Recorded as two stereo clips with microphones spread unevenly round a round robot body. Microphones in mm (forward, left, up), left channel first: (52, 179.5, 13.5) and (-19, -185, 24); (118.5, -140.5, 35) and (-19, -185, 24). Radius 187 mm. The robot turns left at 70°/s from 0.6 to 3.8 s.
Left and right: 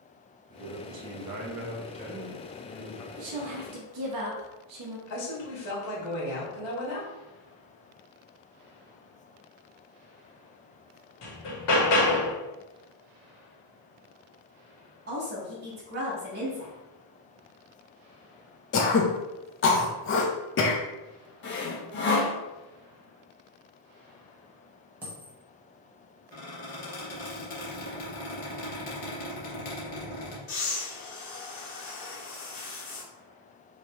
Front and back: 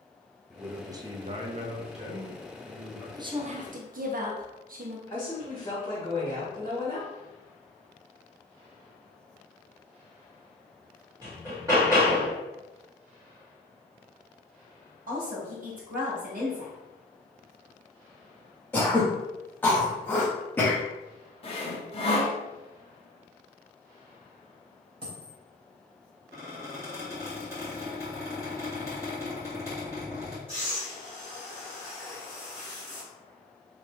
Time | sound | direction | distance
0.5 | a man speaking | 80° right | 0.6 m
3.1 | a woman speaking | 95° right | 0.9 m
5.1 | a woman speaking | 95° left | 1.9 m
11.2 | hammering | 125° left | 1.1 m
15.1 | a woman speaking | 165° right | 1.6 m
18.7 | throat clearing | 95° left | 0.5 m
21.4 | sawing | 40° left | 0.8 m
25.0 | a dropped coin | straight behind | 0.7 m
26.3 | a squeak | 130° left | 1.8 m
30.5 | breathing | 100° left | 1.7 m